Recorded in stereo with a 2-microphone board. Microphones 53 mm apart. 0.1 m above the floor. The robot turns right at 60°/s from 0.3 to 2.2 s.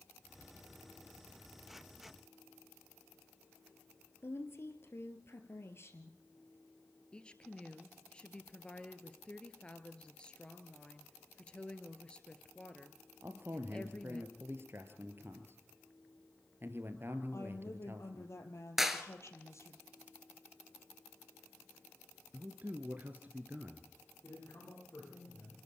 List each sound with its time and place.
4.2 s a woman speaking: 50° left (ahead or behind), 1.8 m
7.1 s a woman speaking: 20° left (ahead or behind), 1.4 m
13.2 s a man speaking: 45° right (ahead or behind), 1.8 m
17.3 s a woman speaking: 60° left (ahead or behind), 2 m
18.8 s a clap: 5° right (ahead or behind), 1.4 m
22.3 s a man speaking: 30° right (ahead or behind), 1.5 m
24.2 s a man speaking: 45° left (ahead or behind), 9.5 m